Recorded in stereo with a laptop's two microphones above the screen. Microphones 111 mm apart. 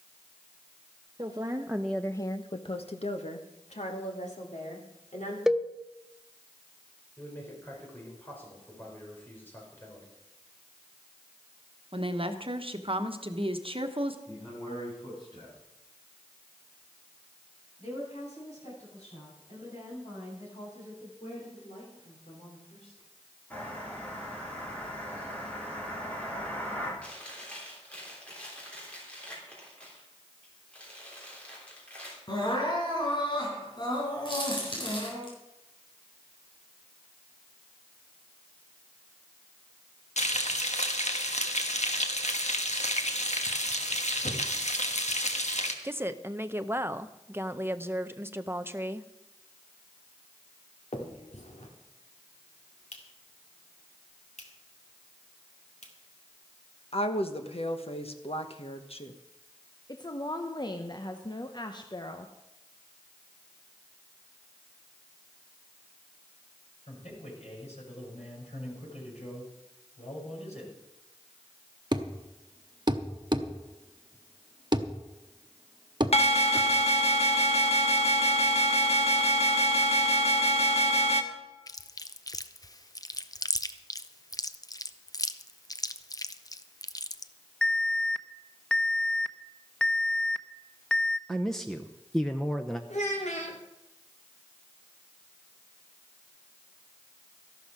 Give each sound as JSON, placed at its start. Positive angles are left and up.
{"t": 1.2, "sound": "a woman speaking", "side_deg": -35, "distance_m": 1.3}
{"t": 5.5, "sound": "a cowbell", "side_deg": -5, "distance_m": 0.6}
{"t": 7.2, "sound": "a man speaking", "side_deg": 15, "distance_m": 4.0}
{"t": 11.9, "sound": "a woman speaking", "side_deg": -50, "distance_m": 1.2}
{"t": 14.3, "sound": "a man speaking", "side_deg": 40, "distance_m": 8.0}
{"t": 17.8, "sound": "a woman speaking", "side_deg": 80, "distance_m": 9.0}
{"t": 21.2, "sound": "a woman speaking", "side_deg": 80, "distance_m": 4.0}
{"t": 23.5, "sound": "a bird", "side_deg": 15, "distance_m": 3.5}
{"t": 27.0, "sound": "chewing", "side_deg": 10, "distance_m": 3.5}
{"t": 32.3, "sound": "crying", "side_deg": 40, "distance_m": 4.0}
{"t": 34.2, "sound": "a crack", "side_deg": 45, "distance_m": 4.5}
{"t": 40.2, "sound": "frying", "side_deg": 80, "distance_m": 1.3}
{"t": 45.8, "sound": "a woman speaking", "side_deg": -20, "distance_m": 0.5}
{"t": 50.9, "sound": "a finger snap", "side_deg": 80, "distance_m": 1.9}
{"t": 56.9, "sound": "a woman speaking", "side_deg": 60, "distance_m": 1.2}
{"t": 59.9, "sound": "a woman speaking", "side_deg": 40, "distance_m": 0.7}
{"t": 66.9, "sound": "a man speaking", "side_deg": 75, "distance_m": 7.0}
{"t": 71.9, "sound": "a thud", "side_deg": -40, "distance_m": 0.8}
{"t": 76.1, "sound": "an alarm", "side_deg": 60, "distance_m": 1.2}
{"t": 81.7, "sound": "chewing", "side_deg": 30, "distance_m": 0.6}
{"t": 87.6, "sound": "an alarm", "side_deg": 10, "distance_m": 0.8}
{"t": 91.3, "sound": "a man speaking", "side_deg": 5, "distance_m": 0.7}
{"t": 92.9, "sound": "a child speaking", "side_deg": 85, "distance_m": 2.5}